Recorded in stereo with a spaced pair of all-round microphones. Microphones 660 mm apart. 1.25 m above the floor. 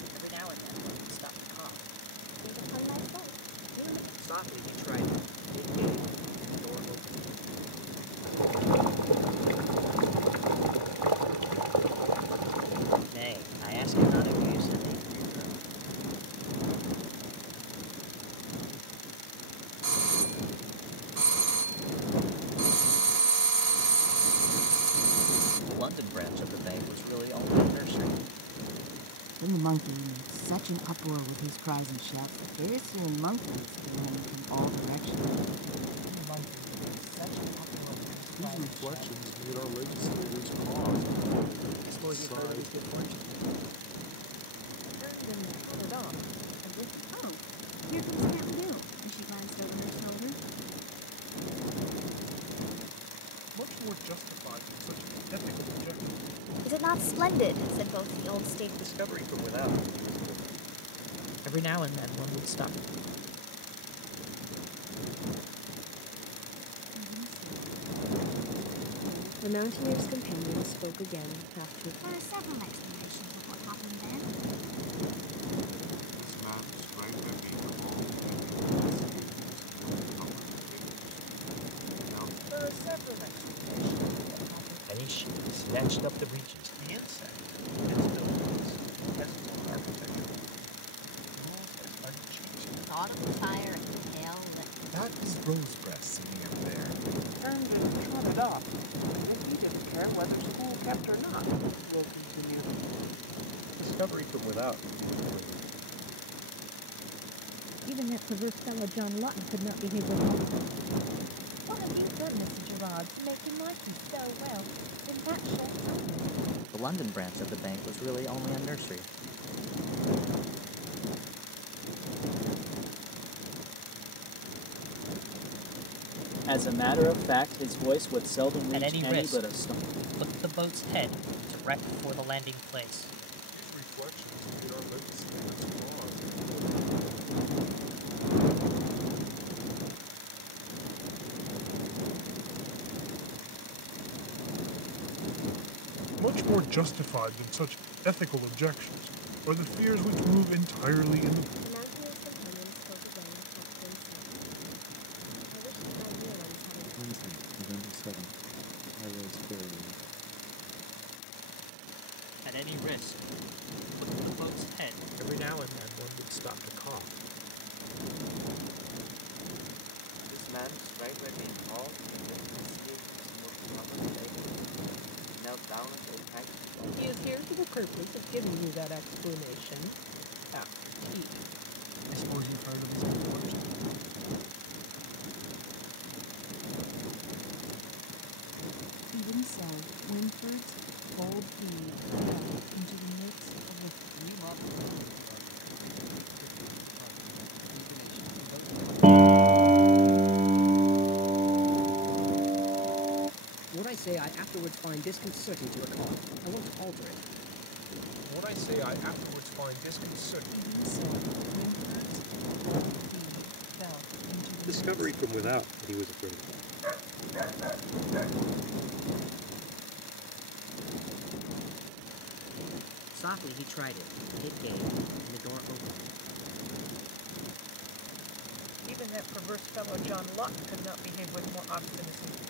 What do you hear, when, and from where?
0.1 s a man speaking: 65° right (ahead or behind)
2.4 s a woman speaking: 80° left
4.2 s a man speaking: 75° left (ahead or behind)
8.2 s boiling: 50° right (ahead or behind)
13.1 s a man speaking: 85° right
19.8 s a doorbell: 70° right (ahead or behind)
25.7 s a man speaking: 70° right (ahead or behind)
29.4 s a woman speaking: 30° right (ahead or behind)
36.0 s a woman speaking: 40° right (ahead or behind)
38.4 s a man speaking: 10° left (ahead or behind)
41.9 s a man speaking: 25° right (ahead or behind)
45.0 s a woman speaking: 60° left (ahead or behind)
47.1 s a woman speaking: 25° left (ahead or behind)
53.5 s a man speaking: 60° right (ahead or behind)
56.6 s a woman speaking: 75° left (ahead or behind)
58.8 s a man speaking: 75° right (ahead or behind)
61.5 s a man speaking: 70° left (ahead or behind)
67.0 s a woman speaking: 35° right (ahead or behind)
69.4 s a woman speaking: 15° left (ahead or behind)
72.0 s a woman speaking: 30° right (ahead or behind)
76.2 s a man speaking: 90° left
82.5 s a woman speaking: 85° right
84.9 s a man speaking: 65° right (ahead or behind)
86.8 s a man speaking: 75° right (ahead or behind)
92.6 s a woman speaking: 40° left (ahead or behind)
94.9 s a man speaking: 65° right (ahead or behind)
97.4 s a woman speaking: 45° left (ahead or behind)
103.8 s a man speaking: 55° right (ahead or behind)
107.9 s a woman speaking: 15° right (ahead or behind)
111.7 s a woman speaking: 50° right (ahead or behind)
116.7 s a man speaking: 5° left (ahead or behind)
126.5 s a man speaking: 5° left (ahead or behind)
128.7 s a man speaking: 45° right (ahead or behind)
133.5 s a man speaking: 65° left (ahead or behind)
146.2 s a man speaking: 65° right (ahead or behind)
151.6 s a woman speaking: 70° left (ahead or behind)
157.0 s a man speaking: centre (ahead or behind)
162.4 s a man speaking: 30° left (ahead or behind)
165.2 s a man speaking: 80° left
170.3 s a man speaking: 70° left (ahead or behind)
177.0 s a woman speaking: 65° left (ahead or behind)
182.1 s a man speaking: 60° right (ahead or behind)
189.1 s a woman speaking: 35° left (ahead or behind)
194.2 s a man speaking: 40° left (ahead or behind)
199.0 s a piano: 15° right (ahead or behind)
203.7 s a man speaking: 15° left (ahead or behind)
208.3 s a man speaking: 50° right (ahead or behind)
210.5 s a woman speaking: 75° left (ahead or behind)
214.7 s a man speaking: 15° right (ahead or behind)
216.8 s a dog barking: 75° right (ahead or behind)
223.1 s a man speaking: 20° left (ahead or behind)
228.9 s a woman speaking: 65° right (ahead or behind)